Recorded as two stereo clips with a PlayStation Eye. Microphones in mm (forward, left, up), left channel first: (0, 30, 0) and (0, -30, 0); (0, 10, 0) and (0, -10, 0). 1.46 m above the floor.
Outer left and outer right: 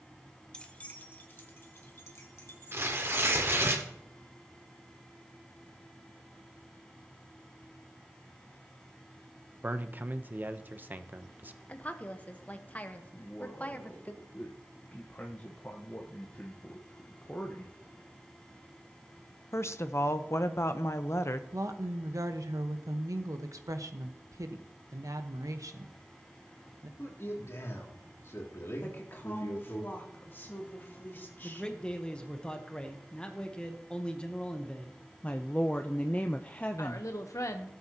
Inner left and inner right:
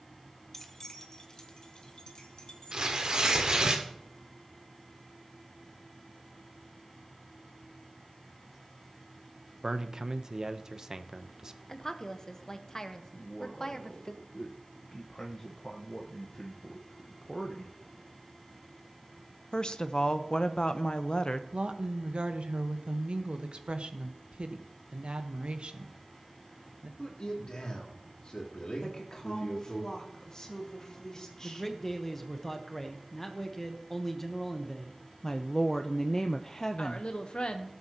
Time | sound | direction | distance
0.5 | keys jangling | 15° left (ahead or behind) | 0.9 m
2.7 | tearing paper | 45° right (ahead or behind) | 1.5 m
9.6 | a man speaking | 35° right (ahead or behind) | 0.8 m
11.7 | a woman speaking | 25° left (ahead or behind) | 1.1 m
13.1 | a man speaking | 30° left (ahead or behind) | 1.1 m
19.5 | a woman speaking | 55° left (ahead or behind) | 0.8 m
21.5 | a woman speaking | 75° right (ahead or behind) | 1.1 m
27.0 | a man speaking | 55° left (ahead or behind) | 3.5 m
28.8 | a woman speaking | 40° left (ahead or behind) | 2.5 m
31.4 | a man speaking | 20° left (ahead or behind) | 1.0 m
35.2 | a woman speaking | 25° left (ahead or behind) | 0.5 m
36.8 | a woman speaking | 70° left (ahead or behind) | 0.9 m